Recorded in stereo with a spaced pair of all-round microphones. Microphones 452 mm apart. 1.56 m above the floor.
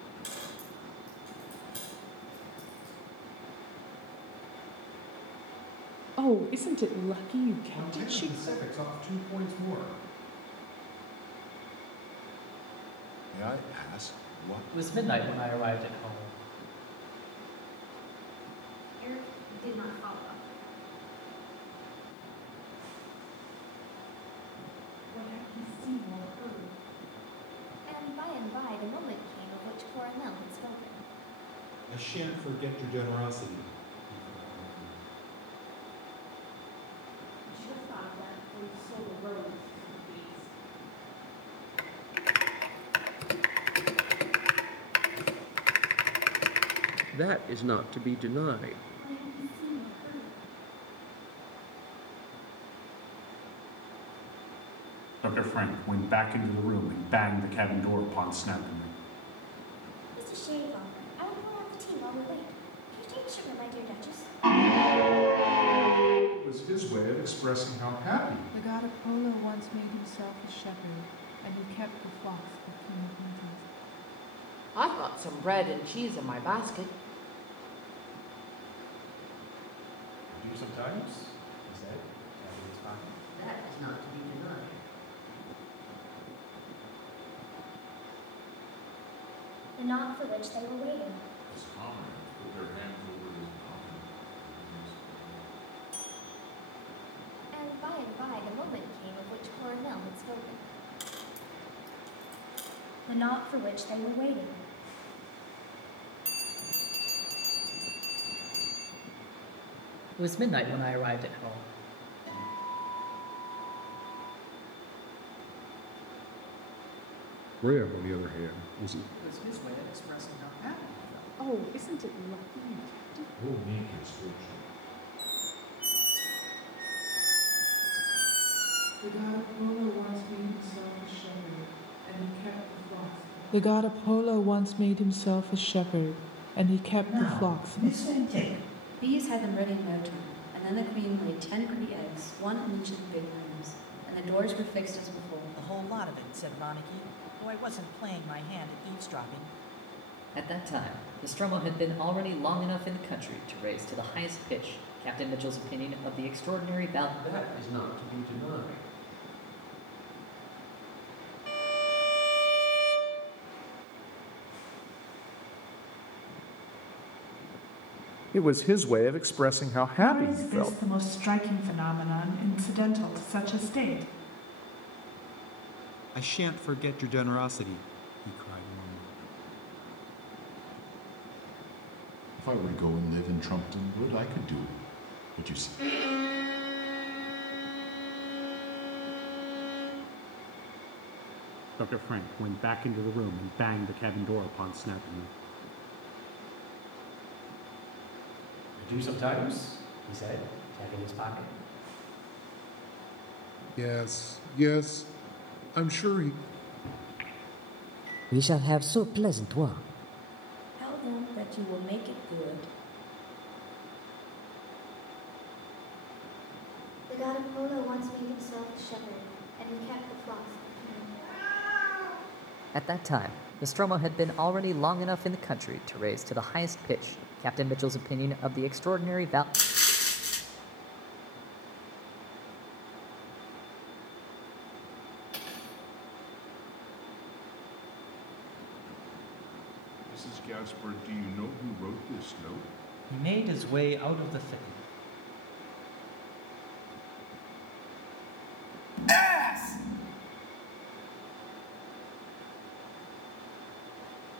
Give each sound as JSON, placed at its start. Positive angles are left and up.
{"t": 0.2, "sound": "a dropped coin", "side_deg": -80, "distance_m": 6.5}
{"t": 6.2, "sound": "a woman speaking", "side_deg": -10, "distance_m": 1.4}
{"t": 7.7, "sound": "a man speaking", "side_deg": -90, "distance_m": 6.5}
{"t": 13.3, "sound": "a man speaking", "side_deg": 80, "distance_m": 1.5}
{"t": 14.7, "sound": "a man speaking", "side_deg": -65, "distance_m": 3.5}
{"t": 19.0, "sound": "a woman speaking", "side_deg": -35, "distance_m": 6.5}
{"t": 25.1, "sound": "a woman speaking", "side_deg": -15, "distance_m": 9.0}
{"t": 27.9, "sound": "a woman speaking", "side_deg": -70, "distance_m": 2.5}
{"t": 31.9, "sound": "a man speaking", "side_deg": -15, "distance_m": 5.5}
{"t": 37.5, "sound": "a woman speaking", "side_deg": -10, "distance_m": 5.0}
{"t": 41.8, "sound": "typing on a keyboard", "side_deg": 35, "distance_m": 0.7}
{"t": 47.1, "sound": "a woman speaking", "side_deg": -25, "distance_m": 0.6}
{"t": 49.0, "sound": "a woman speaking", "side_deg": -35, "distance_m": 10.0}
{"t": 55.2, "sound": "a man speaking", "side_deg": 65, "distance_m": 2.0}
{"t": 60.2, "sound": "a woman speaking", "side_deg": -80, "distance_m": 3.5}
{"t": 64.4, "sound": "a scream", "side_deg": -60, "distance_m": 4.5}
{"t": 66.3, "sound": "a man speaking", "side_deg": -60, "distance_m": 5.5}
{"t": 68.5, "sound": "a woman speaking", "side_deg": 65, "distance_m": 0.9}
{"t": 74.8, "sound": "a woman speaking", "side_deg": -5, "distance_m": 2.5}
{"t": 80.3, "sound": "a man speaking", "side_deg": -85, "distance_m": 2.5}
{"t": 83.3, "sound": "a woman speaking", "side_deg": -55, "distance_m": 6.5}
{"t": 89.8, "sound": "a woman speaking", "side_deg": -25, "distance_m": 4.0}
{"t": 91.5, "sound": "a man speaking", "side_deg": -10, "distance_m": 8.0}
{"t": 95.9, "sound": "a bell", "side_deg": -55, "distance_m": 5.5}
{"t": 97.5, "sound": "a woman speaking", "side_deg": -85, "distance_m": 3.0}
{"t": 101.0, "sound": "a dropped coin", "side_deg": 0, "distance_m": 2.5}
{"t": 103.1, "sound": "a woman speaking", "side_deg": 70, "distance_m": 2.0}
{"t": 106.2, "sound": "a bell", "side_deg": -25, "distance_m": 5.0}
{"t": 110.2, "sound": "a man speaking", "side_deg": -20, "distance_m": 1.5}
{"t": 112.3, "sound": "a guitar", "side_deg": -85, "distance_m": 9.0}
{"t": 117.6, "sound": "a man speaking", "side_deg": -20, "distance_m": 0.8}
{"t": 119.1, "sound": "a man speaking", "side_deg": 60, "distance_m": 2.5}
{"t": 121.4, "sound": "a woman speaking", "side_deg": -5, "distance_m": 1.3}
{"t": 123.4, "sound": "a man speaking", "side_deg": -25, "distance_m": 5.0}
{"t": 125.2, "sound": "a squeak", "side_deg": -20, "distance_m": 1.1}
{"t": 129.0, "sound": "a woman speaking", "side_deg": -25, "distance_m": 5.5}
{"t": 133.5, "sound": "a woman speaking", "side_deg": 15, "distance_m": 0.9}
{"t": 137.1, "sound": "a man speaking", "side_deg": -5, "distance_m": 8.5}
{"t": 138.9, "sound": "a woman speaking", "side_deg": -65, "distance_m": 3.5}
{"t": 145.6, "sound": "a man speaking", "side_deg": 75, "distance_m": 1.3}
{"t": 150.3, "sound": "a man speaking", "side_deg": -15, "distance_m": 2.5}
{"t": 157.2, "sound": "a woman speaking", "side_deg": -85, "distance_m": 5.0}
{"t": 161.5, "sound": "a violin", "side_deg": 35, "distance_m": 1.2}
{"t": 168.3, "sound": "a man speaking", "side_deg": 5, "distance_m": 0.6}
{"t": 170.0, "sound": "a woman speaking", "side_deg": 40, "distance_m": 3.0}
{"t": 176.2, "sound": "a man speaking", "side_deg": 45, "distance_m": 0.6}
{"t": 182.4, "sound": "a man speaking", "side_deg": -55, "distance_m": 1.7}
{"t": 185.8, "sound": "a violin", "side_deg": 25, "distance_m": 2.0}
{"t": 191.8, "sound": "a man speaking", "side_deg": -35, "distance_m": 0.5}
{"t": 198.8, "sound": "a man speaking", "side_deg": -70, "distance_m": 4.5}
{"t": 203.8, "sound": "a man speaking", "side_deg": 25, "distance_m": 0.8}
{"t": 206.4, "sound": "a microwave", "side_deg": 75, "distance_m": 3.0}
{"t": 208.3, "sound": "a man speaking", "side_deg": -10, "distance_m": 0.5}
{"t": 210.8, "sound": "a woman speaking", "side_deg": -45, "distance_m": 3.0}
{"t": 217.1, "sound": "a woman speaking", "side_deg": 5, "distance_m": 5.5}
{"t": 221.1, "sound": "a cat meowing", "side_deg": -60, "distance_m": 8.0}
{"t": 222.7, "sound": "a man speaking", "side_deg": -5, "distance_m": 0.6}
{"t": 229.5, "sound": "an explosion", "side_deg": 30, "distance_m": 1.0}
{"t": 235.3, "sound": "cutlery clinking", "side_deg": -30, "distance_m": 3.0}
{"t": 240.1, "sound": "a man speaking", "side_deg": 0, "distance_m": 2.5}
{"t": 243.1, "sound": "a man speaking", "side_deg": -80, "distance_m": 1.1}
{"t": 249.0, "sound": "a shout", "side_deg": 65, "distance_m": 2.5}